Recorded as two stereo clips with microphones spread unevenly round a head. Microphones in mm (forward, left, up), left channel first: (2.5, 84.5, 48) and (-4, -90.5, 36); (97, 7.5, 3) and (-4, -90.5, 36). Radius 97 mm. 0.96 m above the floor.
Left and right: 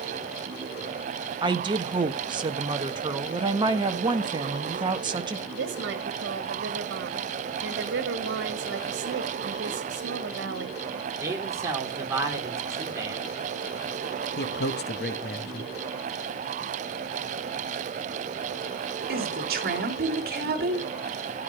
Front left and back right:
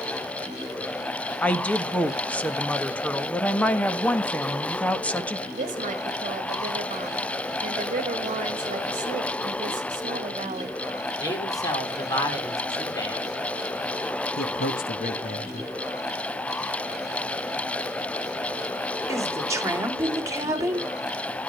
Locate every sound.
1.4 s a woman speaking: 30° right, 1.4 m
5.5 s a woman speaking: 90° right, 1.7 m
11.2 s a man speaking: 20° right, 3.5 m
14.4 s a man speaking: 55° left, 1.0 m
19.1 s a woman speaking: 65° right, 3 m